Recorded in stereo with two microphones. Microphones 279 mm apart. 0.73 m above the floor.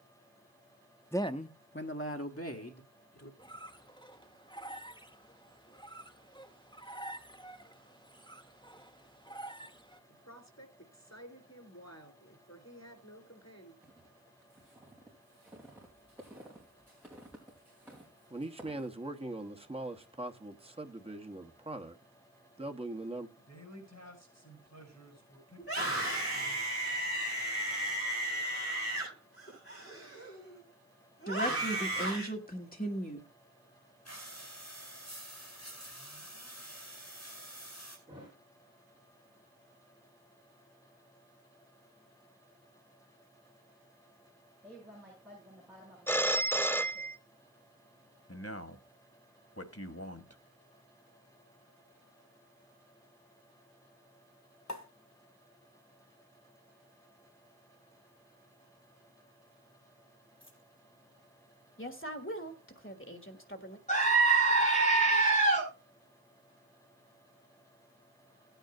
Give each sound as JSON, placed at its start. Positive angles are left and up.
{"t": 1.1, "sound": "a man speaking", "side_deg": 10, "distance_m": 0.5}
{"t": 3.4, "sound": "a squeak", "side_deg": 15, "distance_m": 1.1}
{"t": 10.1, "sound": "a woman speaking", "side_deg": 70, "distance_m": 3.0}
{"t": 13.8, "sound": "footsteps", "side_deg": -10, "distance_m": 6.5}
{"t": 18.3, "sound": "a man speaking", "side_deg": -20, "distance_m": 1.0}
{"t": 23.4, "sound": "a man speaking", "side_deg": 70, "distance_m": 6.0}
{"t": 25.6, "sound": "a scream", "side_deg": 40, "distance_m": 7.5}
{"t": 31.3, "sound": "a woman speaking", "side_deg": 30, "distance_m": 1.5}
{"t": 34.0, "sound": "breathing", "side_deg": 70, "distance_m": 4.5}
{"t": 38.1, "sound": "a thud", "side_deg": -15, "distance_m": 7.5}
{"t": 44.6, "sound": "a woman speaking", "side_deg": -5, "distance_m": 7.0}
{"t": 46.1, "sound": "a phone ringing", "side_deg": 10, "distance_m": 0.5}
{"t": 48.3, "sound": "a man speaking", "side_deg": 55, "distance_m": 1.2}
{"t": 54.7, "sound": "a pop", "side_deg": 80, "distance_m": 1.5}
{"t": 60.4, "sound": "a dropped coin", "side_deg": 45, "distance_m": 4.0}
{"t": 61.8, "sound": "a woman speaking", "side_deg": 45, "distance_m": 1.5}
{"t": 63.9, "sound": "a scream", "side_deg": 25, "distance_m": 8.0}